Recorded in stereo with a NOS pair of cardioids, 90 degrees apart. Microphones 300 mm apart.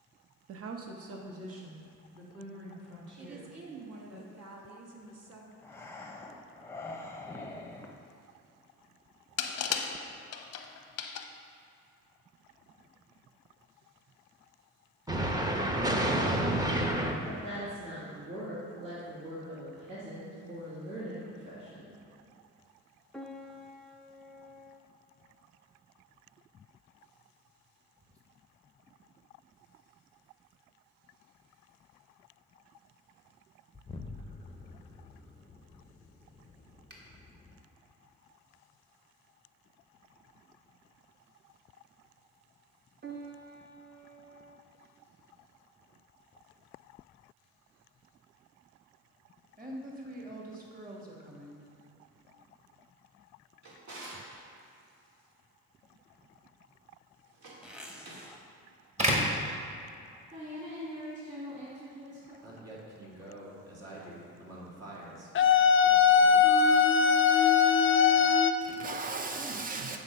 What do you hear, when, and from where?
0.5 s a woman speaking: 45° right, 0.7 m; by 4.2 s 50° right, 4 m
3.2 s a woman speaking: 55° right, 1.6 m
5.6 s breathing: 10° left, 0.8 m
9.4 s crushing: 60° left, 0.7 m
15.1 s an explosion: 15° right, 0.8 m
17.2 s a woman speaking: 70° right, 2.5 m
23.1 s a piano: straight ahead, 0.6 m
28.0 s whispering: 10° right, 1.0 m
33.7 s an explosion: 20° left, 0.6 m
36.9 s a finger snap: 35° right, 1.5 m
43.0 s a piano: 35° right, 0.9 m
49.6 s a woman speaking: 30° right, 1.9 m
53.6 s a drawer: 70° right, 2.0 m
57.6 s a zipper: 5° right, 1.0 m
59.0 s a door slam: 20° right, 1.5 m
60.3 s a woman speaking: 25° right, 2.5 m
62.4 s a man speaking: 55° right, 2.5 m
65.3 s a scream: 40° left, 0.6 m
68.6 s tape being pulled: 30° right, 0.6 m